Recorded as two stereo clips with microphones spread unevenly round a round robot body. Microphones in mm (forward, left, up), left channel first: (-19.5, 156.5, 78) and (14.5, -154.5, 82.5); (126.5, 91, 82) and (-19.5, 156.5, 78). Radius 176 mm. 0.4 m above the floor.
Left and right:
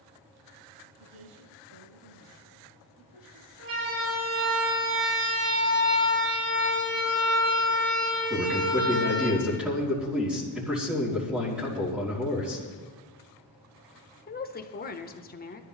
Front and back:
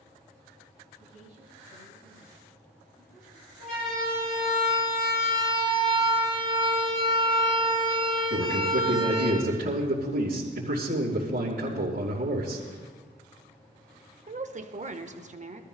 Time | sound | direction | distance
1.0 | a woman speaking | 90° right | 6.5 m
3.6 | a siren | 75° right | 8 m
8.3 | a man speaking | 170° right | 4 m
14.3 | a woman speaking | 145° left | 1.4 m